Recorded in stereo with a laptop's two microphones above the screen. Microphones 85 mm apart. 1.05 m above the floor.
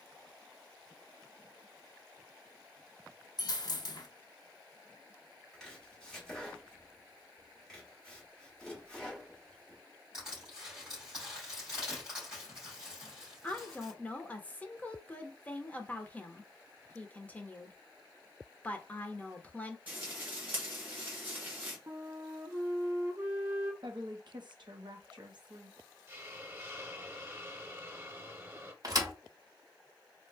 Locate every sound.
3.4 s a dropped coin: 50° left (ahead or behind), 0.5 m
5.5 s chopping: 10° left (ahead or behind), 1.4 m
10.1 s crushing: 10° right (ahead or behind), 3 m
13.4 s a woman speaking: 20° left (ahead or behind), 0.7 m
19.9 s frying: 20° right (ahead or behind), 1.3 m
21.9 s a flute: 30° right (ahead or behind), 0.5 m
23.8 s a woman speaking: 60° right (ahead or behind), 0.8 m
26.1 s a hiss: 30° right (ahead or behind), 0.9 m
28.8 s a thud: 45° right (ahead or behind), 0.7 m